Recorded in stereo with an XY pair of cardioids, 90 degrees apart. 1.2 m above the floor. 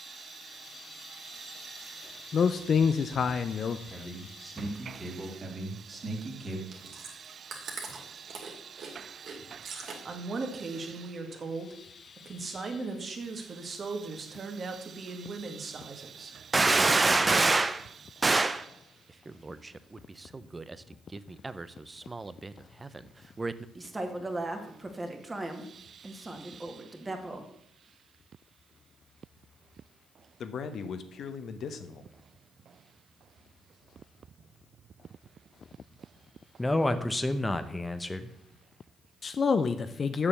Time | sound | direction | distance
2.3 | a man speaking | 55° left | 0.5 m
3.9 | a man speaking | 10° right | 3 m
5.4 | a man speaking | 40° right | 3 m
6.7 | chewing | 65° right | 2.5 m
10.1 | a woman speaking | 40° right | 2.0 m
16.5 | a gunshot | 20° right | 0.6 m
19.1 | a man speaking | 20° right | 0.7 m
23.8 | a woman speaking | 15° right | 1.9 m
30.4 | a man speaking | 65° left | 1.1 m
36.6 | a man speaking | 20° left | 0.7 m
39.2 | a man speaking | 45° left | 0.6 m